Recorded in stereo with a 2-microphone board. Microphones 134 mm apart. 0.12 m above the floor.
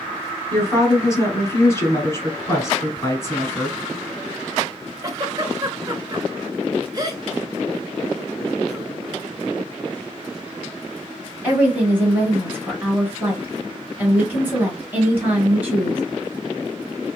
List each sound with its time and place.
0.5 s a woman speaking: 20° left (ahead or behind), 1.2 m
5.0 s a giggle: 30° right (ahead or behind), 0.8 m
11.4 s a woman speaking: 15° right (ahead or behind), 2.0 m